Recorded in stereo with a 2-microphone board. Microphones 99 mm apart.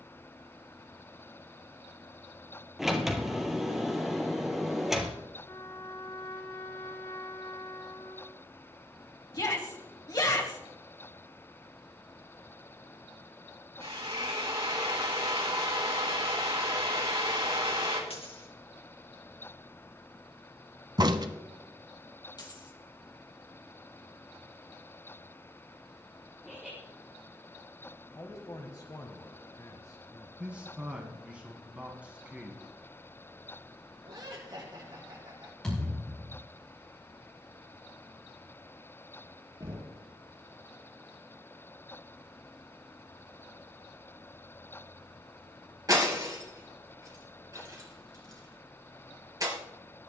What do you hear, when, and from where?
2.8 s a sliding door: 5° right (ahead or behind), 1.5 m
5.5 s a trumpet: 35° left (ahead or behind), 1.1 m
9.3 s a shout: 45° left (ahead or behind), 1.6 m
13.8 s a drill: 70° right (ahead or behind), 5 m
18.1 s a dropped coin: 80° left, 3 m
21.0 s a crack: 45° right (ahead or behind), 0.9 m
22.4 s a dropped coin: 40° left (ahead or behind), 2 m
26.4 s laughter: 5° right (ahead or behind), 5 m
28.1 s a man speaking: 35° left (ahead or behind), 1.4 m
30.4 s a man speaking: 15° right (ahead or behind), 1.8 m
34.0 s laughter: 50° right (ahead or behind), 7 m
35.6 s a thud: 5° left (ahead or behind), 6.5 m
39.6 s knocking: 40° right (ahead or behind), 3 m
45.9 s breaking glass: 40° right (ahead or behind), 3.5 m